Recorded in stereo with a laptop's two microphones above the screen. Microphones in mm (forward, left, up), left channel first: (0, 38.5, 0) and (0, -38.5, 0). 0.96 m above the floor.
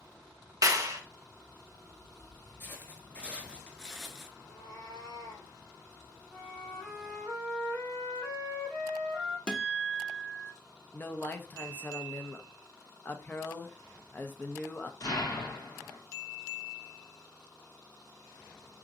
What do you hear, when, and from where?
0.6 s a clap: 45° right (ahead or behind), 0.7 m
2.6 s footsteps: 30° left (ahead or behind), 1.1 m; by 4.3 s 5° right (ahead or behind), 0.9 m
4.4 s a cat meowing: 50° left (ahead or behind), 2 m
6.3 s a flute: 25° left (ahead or behind), 1.5 m
9.5 s a guitar: 10° left (ahead or behind), 0.7 m
10.9 s a man speaking: 25° left (ahead or behind), 0.6 m
15.0 s an explosion: 55° left (ahead or behind), 1.8 m